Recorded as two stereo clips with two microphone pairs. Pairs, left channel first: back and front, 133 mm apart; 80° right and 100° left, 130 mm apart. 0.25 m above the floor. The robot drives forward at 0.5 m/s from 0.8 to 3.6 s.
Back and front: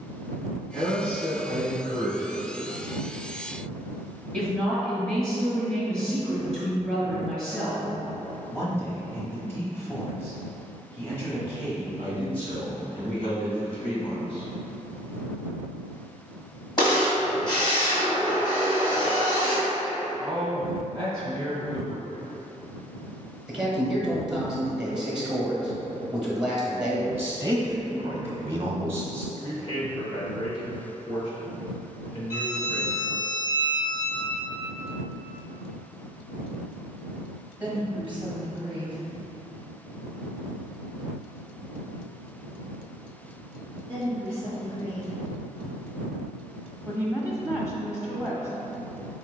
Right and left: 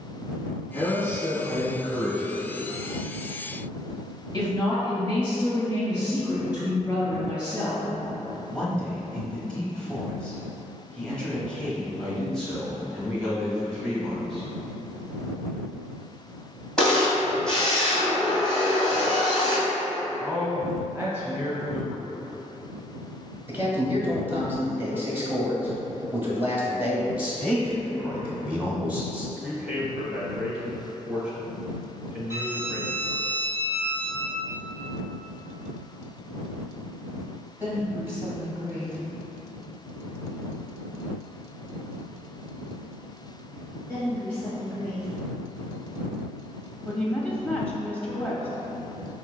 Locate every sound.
0.7 s a man speaking: 140° right, 1.6 m; by 2.5 s 155° right, 2 m
4.3 s a woman speaking: 120° right, 1.3 m
8.5 s a man speaking: 150° right, 1.3 m
12.0 s a man speaking: 165° right, 1.9 m
16.8 s a camera shutter: 160° right, 1.9 m
20.2 s a man speaking: 40° left, 1.2 m
23.5 s a man speaking: 70° left, 1.1 m
27.1 s a man speaking: 35° left, 1.1 m
29.4 s a man speaking: 175° left, 1.1 m
32.3 s a violin: 50° left, 0.9 m
37.6 s a woman speaking: 65° left, 1.4 m
43.9 s a woman speaking: 140° right, 1.7 m
46.9 s a woman speaking: 140° right, 1.0 m